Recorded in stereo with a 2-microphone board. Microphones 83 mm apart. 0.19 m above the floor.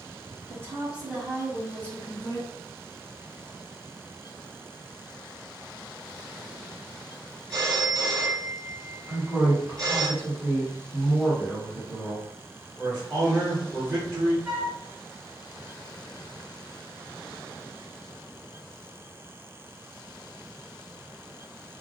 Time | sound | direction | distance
0.5 | a woman speaking | 30° right (ahead or behind) | 1.3 m
7.5 | a phone ringing | 45° right (ahead or behind) | 1.5 m
9.1 | a woman speaking | 20° right (ahead or behind) | 1.0 m
12.8 | a man speaking | 25° right (ahead or behind) | 1.4 m
14.4 | a flute | 5° right (ahead or behind) | 1.4 m